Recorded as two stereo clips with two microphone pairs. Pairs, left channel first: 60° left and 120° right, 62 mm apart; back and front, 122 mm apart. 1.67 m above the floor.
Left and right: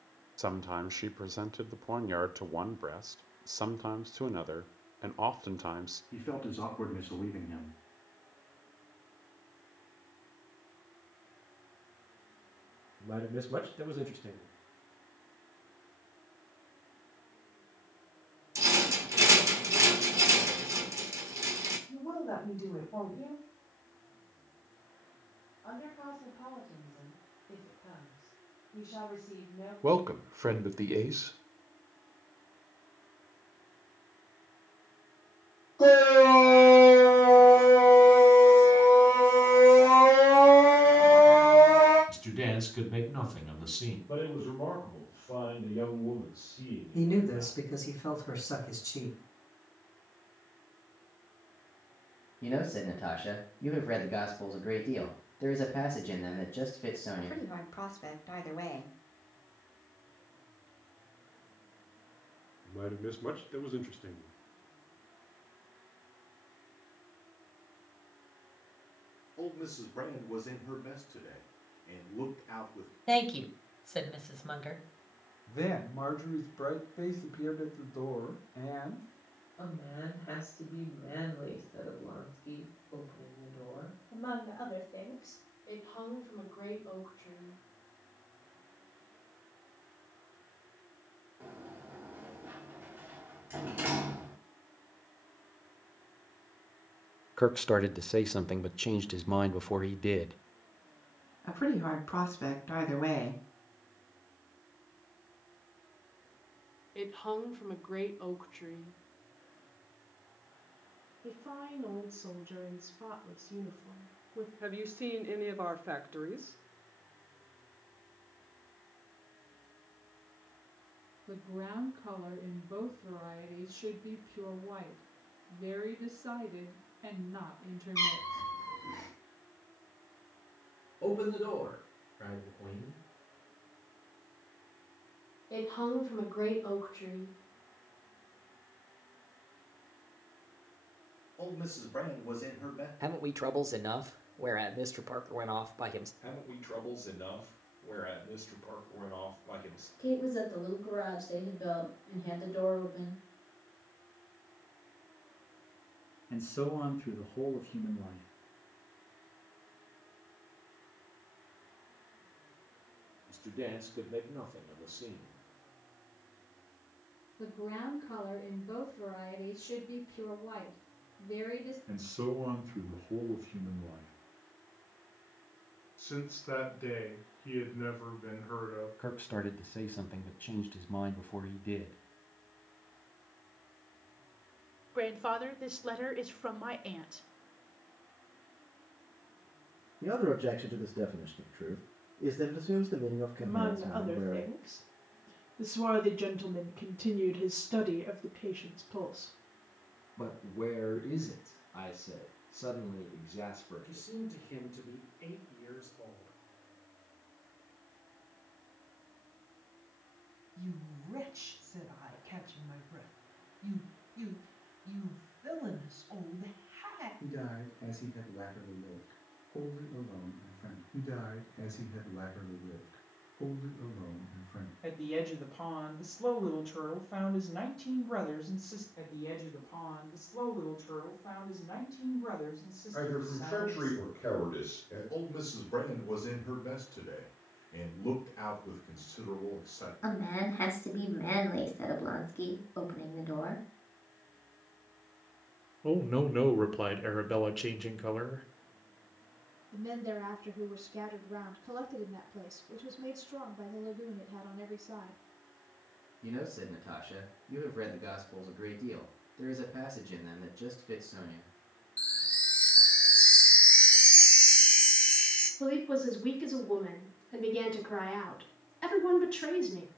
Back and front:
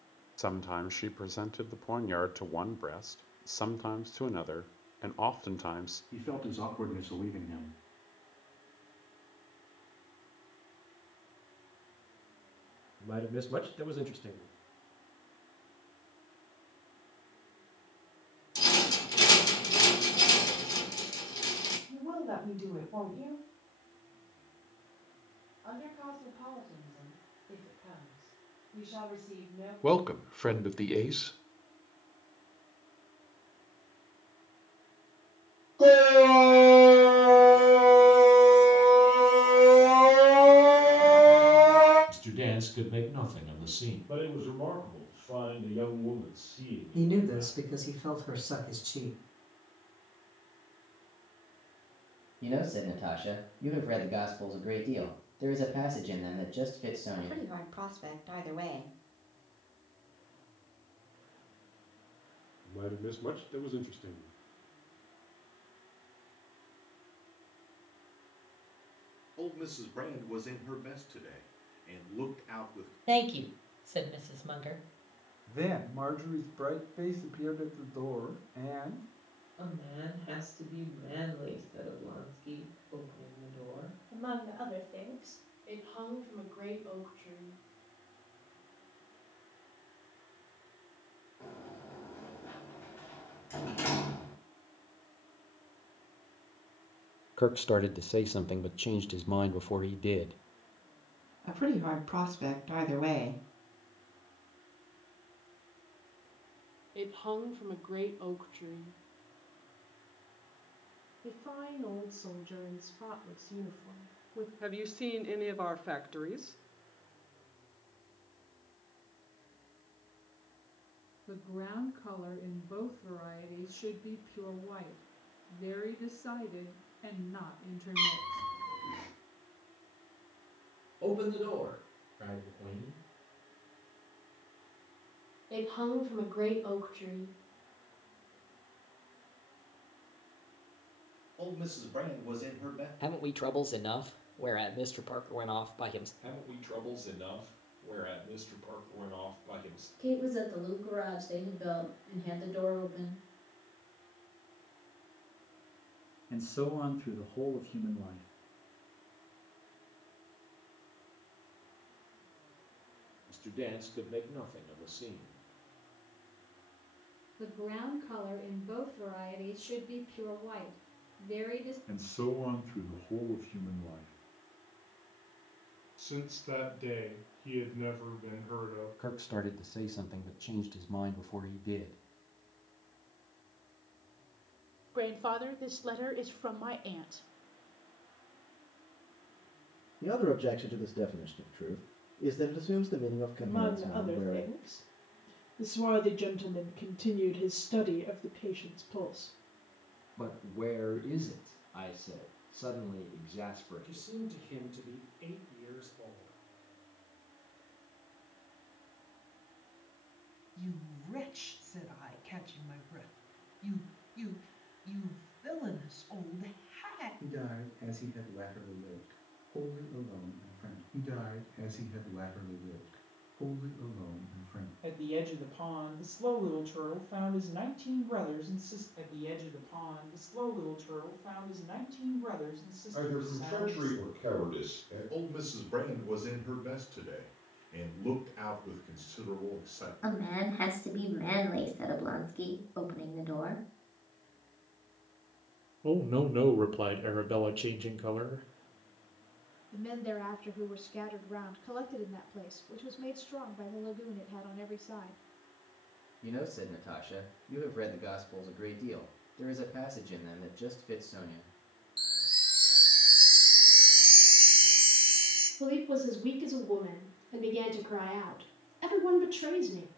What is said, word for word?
Sometimes she presented the poignard to one breast, sometimes to another, and oftentimes he felt his awkwardness leaving him. Might have missed much. That was interesting. You will let me do it, won't you? Under cosmopolitanism, if it comes, we shall receive no... Welcome, friend with the ace. Mister Dance could make nothing of the scene. But it was remarkable to find a young woman seeing... He knew this because he felt her suck his cheek. You know, said Natasha, you have read the Gospels a great deal. There is a passage in them that just fits Sonia. Pretty hard prospect, either way. Might have missed much. That was interesting. Old Missus Brand was in her best today and looked out with... Thank you, said Missus Munger. Then Marjorie's bright face appeared at the door, and... A man has to be manly, said Oblonsky, opening the door. Among other things. It hung from a great oak tree. Kirk started to say something, but changed his mind before he did. A pretty hard prospect, either way. It hung from a great oak tree. A fine old soldier in spotless uniform. With... Have you seen any of our factories? The ground color in both varieties should be pure white, very decided and not intermixed. Open the door, cried the Queen. It hung from a great oak tree. Old Missus Brand was in her bed. Haven't we troubles enough? Whereat Mister Parker went off by himself. Haven't we troubles enough? Whereat Mister Parker went off by himself. Kate was at the little garage they had built and had the door open. And so on through the whole of human life. Mister Dance could make nothing of the scene. The ground color in both varieties should be pure white. Very dis- and so on through the whole of human life. Since that day, he had never been heard of. Kirk started to say something, but changed his mind before he did. Grandfather, this letter is from my aunt. The other objection to this definition of truth is that it assumes the meaning of commands. Among other where... things, the swarthy gentleman continued his study of the patient's pulse. But where is it? I said, suddenly exasperated. It seemed to him to be eight years old. You wretch, said I, catching my breath. You, you, you villainous old hag. He died as he had latterly lived, wholly alone and friendly. He died as he had latterly lived, wholly alone and friendly. At the edge of the pond, the slow little turtle found his nineteen brothers and sisters. At the edge of the pond, the slow little turtle found his nineteen brothers and sisters. Either from treachery or cowardice, and old Missus Brand was in her best today, and looked out with considerable excitement. A man has to be manly, said Oblonsky, opening the door. Oh, no, no, replied Arabella, changing color. The men thereafter who were scattered round collected in that place, which was made strong by the lagoon it had on every side. You know, said Natasha, you have read the Gospels a great deal. There is a passage in them that just fits Sonia. Philippe was as weak as a woman and began to cry out, "Everyone betrays me."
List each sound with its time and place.
0.4 s a man speaking: 115° right, 0.5 m
6.1 s a man speaking: 105° left, 2.5 m
13.0 s a man speaking: 85° right, 2 m
18.6 s a rattle: 130° right, 1.2 m
21.9 s a woman speaking: 25° left, 7.5 m
25.6 s a woman speaking: 50° left, 7 m
29.8 s a woman speaking: 95° right, 0.9 m
35.8 s a shout: 55° left, 8 m
42.1 s a man speaking: 25° right, 3.5 m
44.1 s a man speaking: 60° left, 8 m
46.9 s a man speaking: 45° left, 3 m
52.4 s a man speaking: 10° left, 2 m
57.2 s a woman speaking: 45° left, 2.0 m
62.6 s a man speaking: 130° left, 2.5 m
69.4 s a man speaking: 85° left, 3.5 m
73.1 s a woman speaking: 20° right, 1.7 m
75.5 s a man speaking: 65° left, 1.9 m
79.6 s a woman speaking: 25° left, 6.5 m
84.1 s a woman speaking: 60° left, 5.5 m
85.7 s a woman speaking: 65° left, 7 m
91.4 s a sliding door: 125° right, 1.8 m
97.4 s a man speaking: 145° left, 0.5 m
101.4 s a woman speaking: 20° left, 2.5 m
107.0 s a woman speaking: 25° right, 0.9 m
111.2 s a woman speaking: 75° right, 2.5 m
114.6 s a woman speaking: 80° right, 0.9 m
121.3 s a woman speaking: 120° right, 2.5 m
128.0 s a cat meowing: 70° left, 4.5 m
131.0 s a man speaking: 45° left, 5.5 m
135.5 s a woman speaking: 55° left, 7 m
141.4 s a man speaking: 25° left, 6 m
143.0 s a man speaking: 140° right, 0.8 m
146.2 s a man speaking: 30° left, 4.5 m
150.0 s a woman speaking: 60° left, 6 m
156.3 s a man speaking: 110° left, 2 m
163.3 s a man speaking: 85° right, 3.5 m
167.4 s a woman speaking: 60° left, 5 m
171.9 s a man speaking: 110° right, 3 m
176.0 s a man speaking: 10° left, 3.5 m
179.0 s a man speaking: 120° left, 1.2 m
184.9 s a woman speaking: 45° right, 1.0 m
190.0 s a man speaking: 140° right, 2 m
193.4 s a woman speaking: 175° right, 1.9 m
200.2 s a man speaking: 100° left, 2 m
203.8 s a man speaking: 30° left, 5 m
210.6 s a woman speaking: 95° right, 5 m
217.2 s a man speaking: 65° left, 4.5 m
220.9 s a man speaking: 75° left, 5.5 m
224.8 s a woman speaking: 20° right, 1.9 m
229.0 s a woman speaking: 45° left, 6 m
232.9 s a man speaking: 20° left, 6 m
235.1 s a man speaking: 60° left, 5.5 m
240.0 s a woman speaking: 105° left, 2.5 m
245.8 s a man speaking: 30° right, 1.0 m
249.7 s a woman speaking: 100° right, 2.5 m
256.2 s a man speaking: 115° right, 2.5 m
262.0 s a chime: 5° left, 1.2 m
265.6 s a woman speaking: 10° right, 2.5 m